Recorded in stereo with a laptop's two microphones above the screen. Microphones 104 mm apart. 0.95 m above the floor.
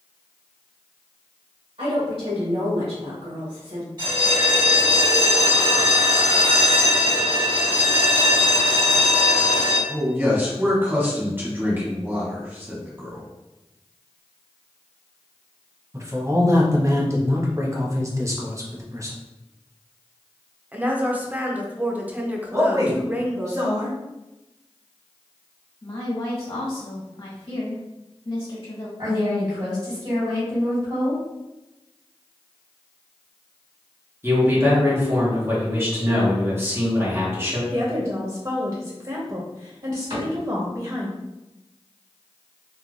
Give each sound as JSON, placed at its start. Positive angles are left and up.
{"t": 1.8, "sound": "a woman speaking", "side_deg": -70, "distance_m": 1.2}
{"t": 4.0, "sound": "a bell", "side_deg": -45, "distance_m": 1.7}
{"t": 9.9, "sound": "a man speaking", "side_deg": -20, "distance_m": 1.0}
{"t": 15.9, "sound": "a man speaking", "side_deg": -30, "distance_m": 0.7}
{"t": 20.7, "sound": "a woman speaking", "side_deg": -15, "distance_m": 0.5}
{"t": 22.5, "sound": "a man speaking", "side_deg": -30, "distance_m": 0.8}
{"t": 25.8, "sound": "a woman speaking", "side_deg": 50, "distance_m": 1.4}
{"t": 29.0, "sound": "a woman speaking", "side_deg": -45, "distance_m": 1.7}
{"t": 34.2, "sound": "a man speaking", "side_deg": -20, "distance_m": 0.9}
{"t": 37.7, "sound": "a woman speaking", "side_deg": -40, "distance_m": 0.6}
{"t": 40.1, "sound": "a cupboard door", "side_deg": -40, "distance_m": 1.9}